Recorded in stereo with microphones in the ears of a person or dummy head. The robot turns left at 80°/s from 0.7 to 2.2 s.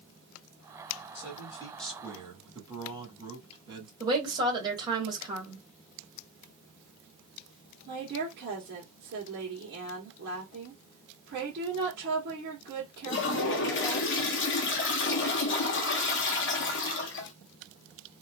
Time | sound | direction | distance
1.1 | a man speaking | 60° left | 1.8 m
4.0 | a woman speaking | 20° right (ahead or behind) | 1.7 m
7.9 | a woman speaking | 50° right (ahead or behind) | 1.3 m
13.1 | a toilet flushing | 60° left (ahead or behind) | 0.6 m